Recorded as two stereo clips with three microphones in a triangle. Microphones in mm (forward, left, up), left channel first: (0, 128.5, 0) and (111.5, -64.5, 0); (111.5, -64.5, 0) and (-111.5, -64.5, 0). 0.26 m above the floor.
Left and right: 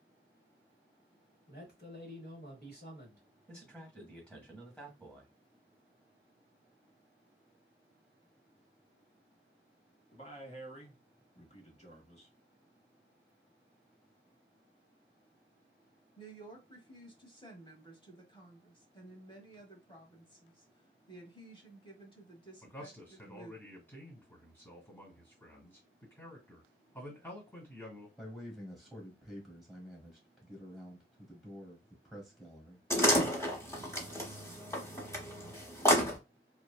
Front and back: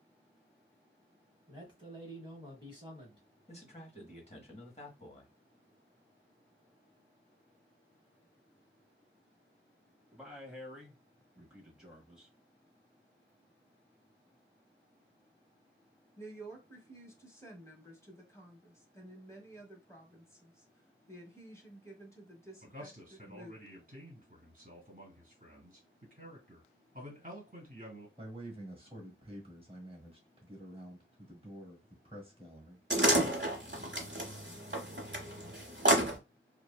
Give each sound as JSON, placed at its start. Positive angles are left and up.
{"t": 1.5, "sound": "a man speaking", "azimuth_deg": 120, "distance_m": 1.3}
{"t": 3.5, "sound": "a man speaking", "azimuth_deg": 40, "distance_m": 1.4}
{"t": 10.1, "sound": "a man speaking", "azimuth_deg": 95, "distance_m": 1.1}
{"t": 16.2, "sound": "a woman speaking", "azimuth_deg": 65, "distance_m": 1.1}
{"t": 22.6, "sound": "a man speaking", "azimuth_deg": -165, "distance_m": 1.9}
{"t": 28.2, "sound": "a man speaking", "azimuth_deg": -150, "distance_m": 1.5}
{"t": 32.9, "sound": "a door slam", "azimuth_deg": -165, "distance_m": 1.0}